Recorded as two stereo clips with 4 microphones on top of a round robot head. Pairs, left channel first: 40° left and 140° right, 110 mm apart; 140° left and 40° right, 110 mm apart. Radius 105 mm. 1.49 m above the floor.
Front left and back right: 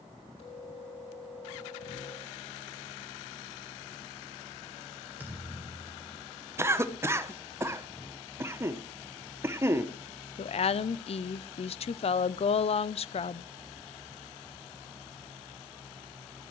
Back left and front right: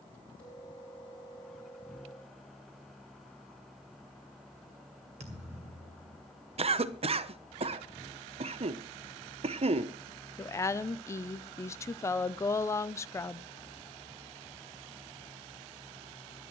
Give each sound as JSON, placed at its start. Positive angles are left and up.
{"t": 0.4, "sound": "a phone ringing", "azimuth_deg": 60, "distance_m": 9.5}
{"t": 5.2, "sound": "a thud", "azimuth_deg": -60, "distance_m": 2.5}
{"t": 6.6, "sound": "a cough", "azimuth_deg": -70, "distance_m": 0.8}
{"t": 10.4, "sound": "a woman speaking", "azimuth_deg": 75, "distance_m": 0.5}